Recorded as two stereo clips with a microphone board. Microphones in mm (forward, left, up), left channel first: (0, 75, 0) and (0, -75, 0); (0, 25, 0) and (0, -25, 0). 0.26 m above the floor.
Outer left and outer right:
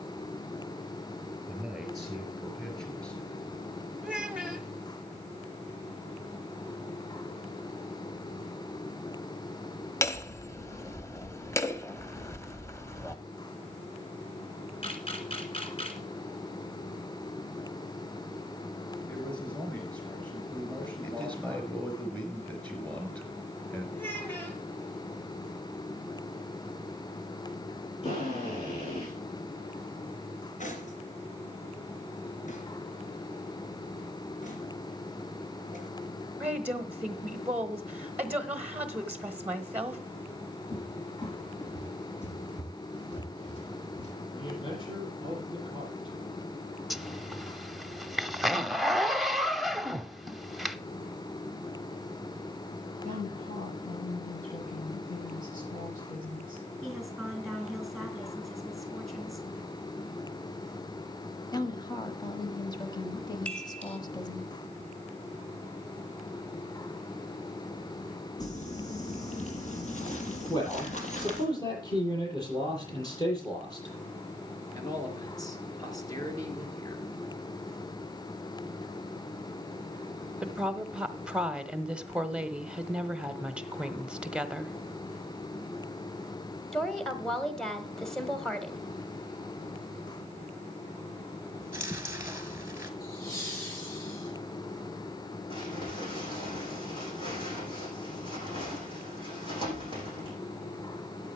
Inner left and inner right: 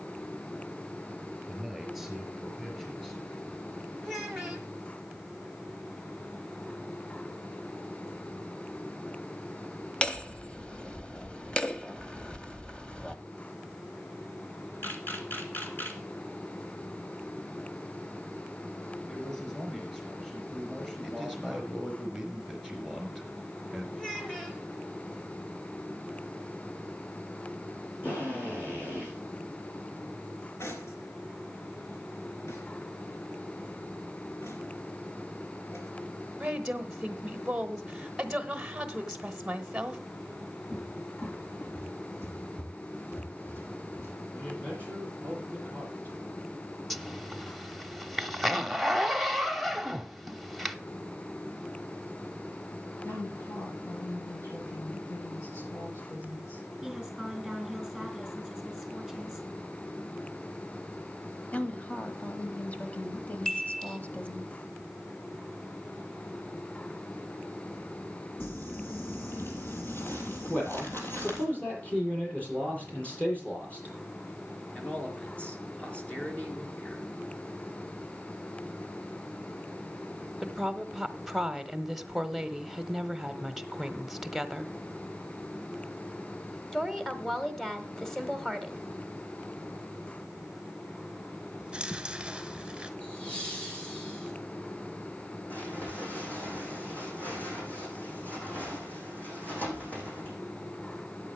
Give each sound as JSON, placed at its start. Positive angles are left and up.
{"t": 1.5, "sound": "a man speaking", "side_deg": -5, "distance_m": 5.0}
{"t": 4.0, "sound": "a child speaking", "side_deg": -10, "distance_m": 0.8}
{"t": 10.0, "sound": "hammering", "side_deg": 20, "distance_m": 0.9}
{"t": 14.8, "sound": "a camera shutter", "side_deg": 40, "distance_m": 2.5}
{"t": 19.1, "sound": "a man speaking", "side_deg": 10, "distance_m": 4.5}
{"t": 21.0, "sound": "a man speaking", "side_deg": 10, "distance_m": 4.0}
{"t": 23.9, "sound": "a child speaking", "side_deg": 10, "distance_m": 5.0}
{"t": 28.0, "sound": "a drill", "side_deg": 40, "distance_m": 8.0}
{"t": 30.6, "sound": "cutlery clinking", "side_deg": 55, "distance_m": 2.5}
{"t": 36.4, "sound": "a woman speaking", "side_deg": -10, "distance_m": 1.2}
{"t": 40.7, "sound": "a cupboard door", "side_deg": 45, "distance_m": 3.5}
{"t": 44.3, "sound": "a man speaking", "side_deg": 35, "distance_m": 9.0}
{"t": 46.9, "sound": "a zipper", "side_deg": 0, "distance_m": 0.9}
{"t": 53.0, "sound": "a woman speaking", "side_deg": 60, "distance_m": 9.5}
{"t": 56.8, "sound": "a woman speaking", "side_deg": 0, "distance_m": 4.0}
{"t": 61.5, "sound": "a woman speaking", "side_deg": 30, "distance_m": 1.3}
{"t": 63.5, "sound": "a chime", "side_deg": 10, "distance_m": 1.8}
{"t": 68.4, "sound": "crumpling", "side_deg": 50, "distance_m": 3.0}
{"t": 70.5, "sound": "a man speaking", "side_deg": 30, "distance_m": 8.5}
{"t": 74.8, "sound": "a man speaking", "side_deg": 25, "distance_m": 3.0}
{"t": 80.4, "sound": "a woman speaking", "side_deg": -5, "distance_m": 1.0}
{"t": 86.7, "sound": "a woman speaking", "side_deg": 5, "distance_m": 1.6}
{"t": 91.6, "sound": "chewing", "side_deg": -15, "distance_m": 2.0}
{"t": 93.0, "sound": "laughter", "side_deg": 30, "distance_m": 4.5}
{"t": 95.5, "sound": "crumpling", "side_deg": 35, "distance_m": 9.5}